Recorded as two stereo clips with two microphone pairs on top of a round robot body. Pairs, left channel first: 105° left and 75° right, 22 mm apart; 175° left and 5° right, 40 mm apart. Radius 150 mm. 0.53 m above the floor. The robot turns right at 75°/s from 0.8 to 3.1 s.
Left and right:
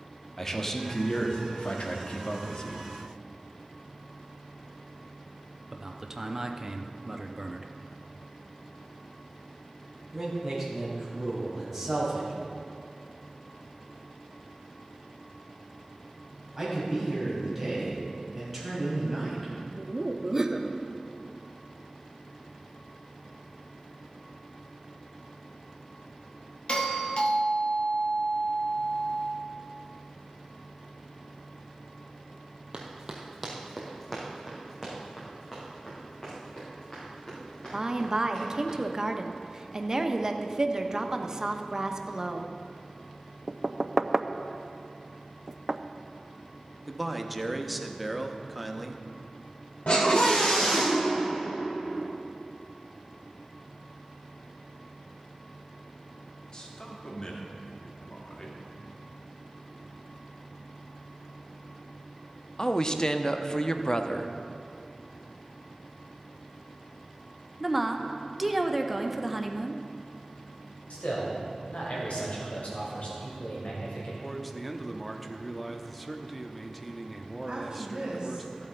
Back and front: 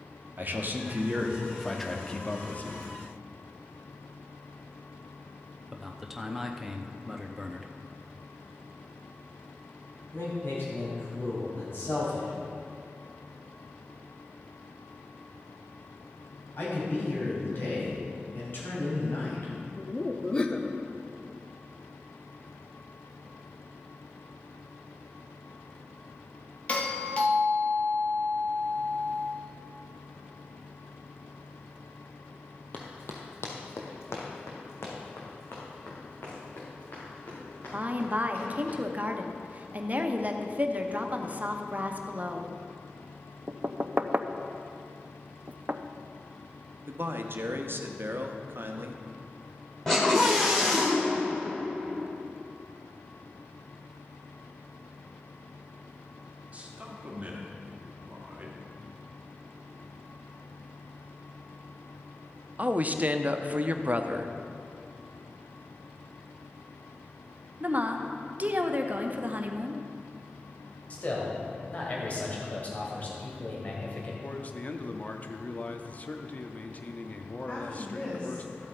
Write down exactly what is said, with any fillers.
I shall sink to the earth if I try to keep up with you. About the time I came, muttered Bernard. Drink makes men cruel and selfish. I could be here in the day and turn in the night. By and by he came to a garden, and there he let the fiddler drop on the soft grass below. Goodbye, Jerry, said Beryl kindly. Stop a minute, he replied. Always stand up for your brother. Mama, do you know where they're going for the honeymoon? Still, not every such eclipse offers equally magnificent. Towards the end of the march, we realized the certainty of maintaining a more or less straight course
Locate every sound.
0.4 s a man speaking: 25° left, 1.5 m; by 2.9 s straight behind, 1.5 m
5.7 s a man speaking: 100° right, 0.8 m
10.1 s a man speaking: 170° right, 4.5 m
16.6 s a man speaking: 160° right, 4.5 m
19.8 s laughter: 130° right, 1.0 m
26.7 s a doorbell: 135° left, 2 m
32.7 s running footsteps: 130° right, 1.1 m; by 38.7 s 150° left, 7.5 m
37.7 s a woman speaking: 50° right, 1.0 m
43.5 s knocking: 45° right, 0.6 m
46.9 s a man speaking: straight ahead, 1.1 m
49.9 s a scream: 100° left, 2.0 m
56.5 s a man speaking: 50° left, 1.9 m
62.6 s a woman speaking: 40° left, 0.8 m
67.6 s a woman speaking: 20° right, 1.0 m
70.9 s a man speaking: 125° left, 2.5 m
74.2 s a man speaking: 155° right, 1.0 m
77.5 s a woman speaking: 125° right, 3.5 m